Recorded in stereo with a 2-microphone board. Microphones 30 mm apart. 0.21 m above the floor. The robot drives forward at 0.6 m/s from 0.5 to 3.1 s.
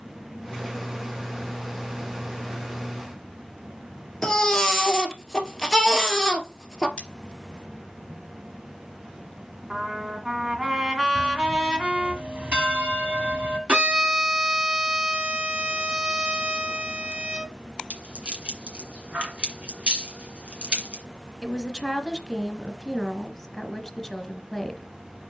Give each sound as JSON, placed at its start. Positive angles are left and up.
{"t": 4.2, "sound": "a baby crying", "side_deg": 15, "distance_m": 1.6}
{"t": 7.0, "sound": "cutlery clinking", "side_deg": 25, "distance_m": 1.8}
{"t": 9.7, "sound": "a trumpet", "side_deg": -25, "distance_m": 1.5}
{"t": 11.2, "sound": "a bell", "side_deg": -55, "distance_m": 4.5}
{"t": 13.7, "sound": "a violin", "side_deg": -45, "distance_m": 0.9}
{"t": 17.9, "sound": "a rattle", "side_deg": -50, "distance_m": 2.5}
{"t": 21.4, "sound": "a woman speaking", "side_deg": 10, "distance_m": 1.1}